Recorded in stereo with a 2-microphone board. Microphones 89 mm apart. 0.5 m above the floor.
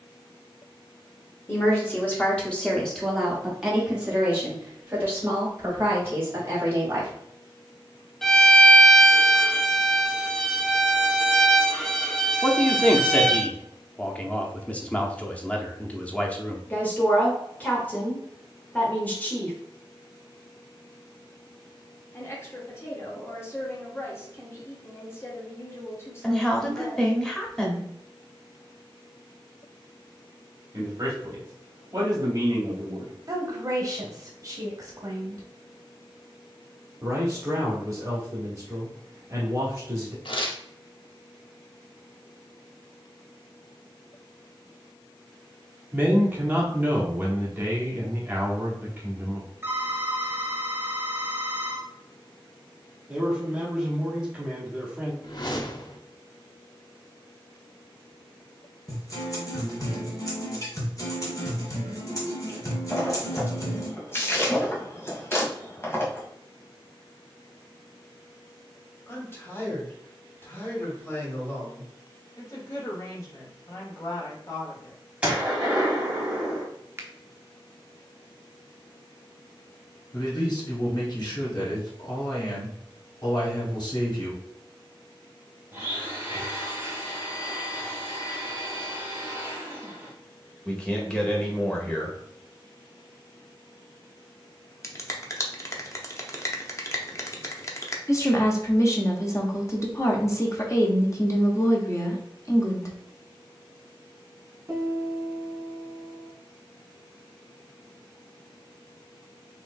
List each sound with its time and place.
1.5 s a woman speaking: 25° left (ahead or behind), 1.3 m; by 7.1 s 25° right (ahead or behind), 3 m
8.2 s a violin: 5° left (ahead or behind), 0.7 m
12.4 s a man speaking: 15° left (ahead or behind), 0.8 m
16.7 s a woman speaking: 20° left (ahead or behind), 1.9 m
22.1 s a woman speaking: 30° left (ahead or behind), 1.5 m
26.2 s a woman speaking: 5° left (ahead or behind), 1.1 m
30.7 s a man speaking: 40° right (ahead or behind), 2.5 m
33.3 s a woman speaking: 40° right (ahead or behind), 0.9 m
37.0 s a man speaking: 30° right (ahead or behind), 1.5 m
40.2 s tearing paper: 65° left (ahead or behind), 0.7 m
45.9 s a man speaking: 20° right (ahead or behind), 1.4 m
49.6 s a phone ringing: 25° right (ahead or behind), 1.4 m
53.1 s a man speaking: 10° right (ahead or behind), 1.3 m
55.2 s a whoosh: 50° left (ahead or behind), 0.6 m
58.9 s a guitar: 40° left (ahead or behind), 1.9 m
62.9 s a splash: 30° left (ahead or behind), 1.4 m
69.1 s a man speaking: 30° left (ahead or behind), 1.9 m
72.4 s a woman speaking: 40° left (ahead or behind), 1.9 m
75.2 s a gunshot: 15° right (ahead or behind), 2 m
77.0 s a finger snap: 25° right (ahead or behind), 0.8 m
80.1 s a man speaking: 55° left (ahead or behind), 2 m
85.7 s a blender: 25° right (ahead or behind), 1.5 m
90.7 s a man speaking: 10° left (ahead or behind), 1.4 m
94.8 s a finger snap: 35° left (ahead or behind), 0.8 m
98.1 s a woman speaking: 35° left (ahead or behind), 0.9 m
104.7 s a piano: 30° right (ahead or behind), 1.7 m